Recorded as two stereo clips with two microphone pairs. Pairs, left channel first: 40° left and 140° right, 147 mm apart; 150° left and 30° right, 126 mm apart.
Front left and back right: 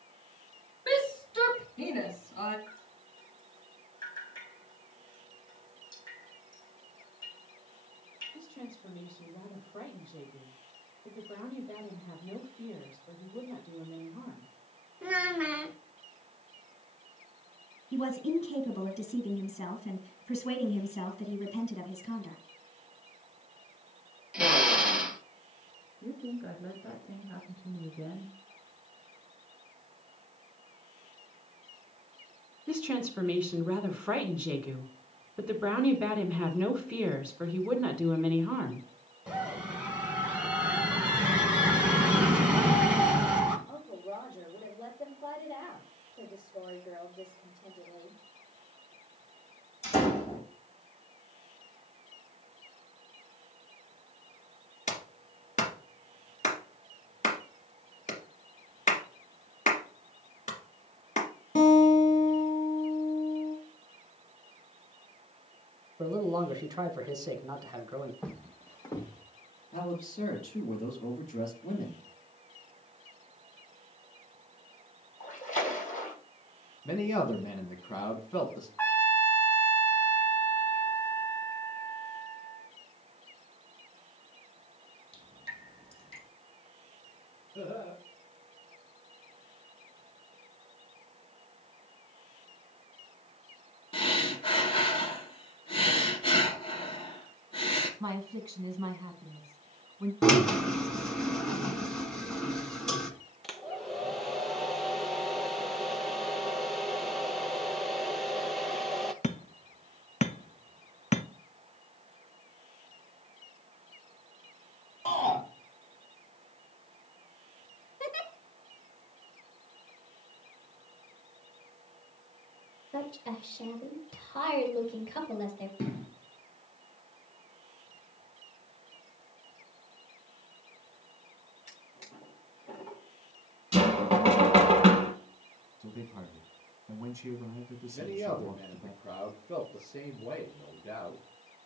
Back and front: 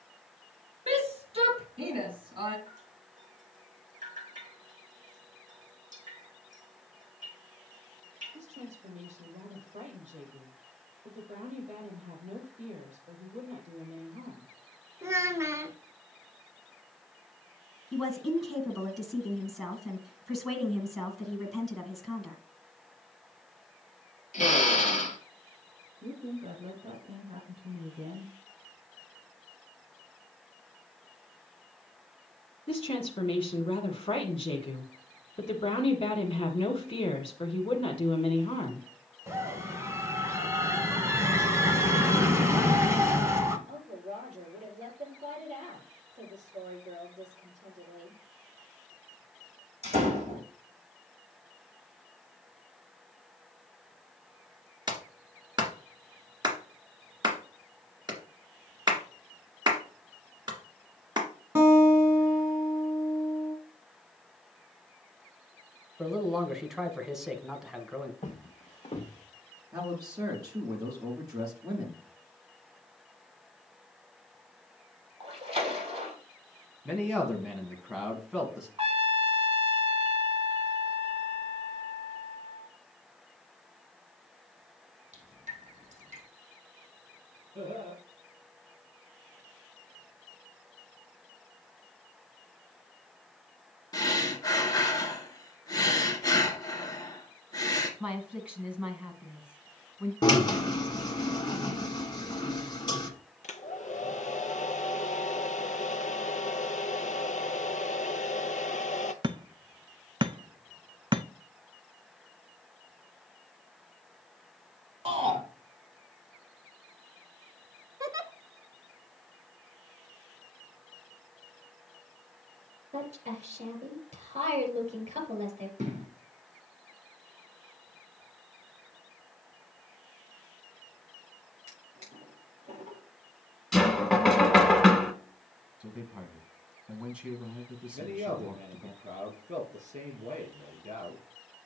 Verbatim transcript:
Mister Penis. Uh, This transformation rather frightened J B, but the brownie bade him have no fears, for he would not do him any harm. Mama. He was incapable of deceiving himself and persuading himself that he repented of his conduct. You think I'd let that thing happen to me again? This transformation rather frightened Jegu, but the brownie bade him have no fears, for he would not do him any harm. Uncle Roger would have let them fight it out, said the Story Girl discontentedly. For a little longer, she tried for his sake not to have growing. How absurd, too, were those overdressed women. Many other men in the crowd felt this. My affliction is my happiness. When Such a shabby, tired-looking couple as they. They parted, and when she arrived at the city, many other men in the crowd felt the same way, no doubt.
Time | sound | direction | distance
0.9 | a shout | 10° right | 3 m
2.7 | dripping | 20° right | 5.5 m
8.3 | a woman speaking | 5° right | 5.5 m
15.0 | a child speaking | 70° right | 0.9 m
17.9 | a woman speaking | 60° left | 2 m
24.3 | a drill | 140° left | 1.4 m
26.0 | a woman speaking | 30° right | 2 m
32.7 | a woman speaking | 145° left | 1.4 m
39.3 | a scream | 70° right | 1.5 m
43.7 | a woman speaking | 20° right | 6 m
49.8 | a door slam | 5° right | 6 m
54.9 | a clap | 20° left | 2 m
61.5 | a guitar | 35° left | 2.5 m
66.0 | a man speaking | 115° right | 1.2 m
68.2 | footsteps | 125° left | 1.3 m
69.7 | a man speaking | 25° left | 2 m
75.2 | a splash | 10° left | 3.5 m
76.8 | a man speaking | 45° left | 1.3 m
78.8 | a trumpet | 30° right | 0.7 m
85.1 | dripping | 5° right | 4.5 m
87.5 | laughter | 20° right | 3 m
93.9 | breathing | 90° left | 1.4 m
98.0 | a woman speaking | 105° right | 1.6 m
100.2 | a drill | 125° left | 1.2 m
103.4 | a hair dryer | 130° left | 0.6 m
109.2 | hammering | 10° left | 0.5 m
115.0 | a shout | 10° left | 4 m
118.0 | a giggle | 25° left | 0.5 m
122.9 | a woman speaking | 10° right | 4 m
125.8 | an explosion | 10° right | 4 m
131.7 | a drawer | 5° right | 5.5 m
133.7 | knocking | 125° right | 1.0 m
135.8 | a man speaking | 100° right | 1.5 m
137.9 | a man speaking | 25° right | 4 m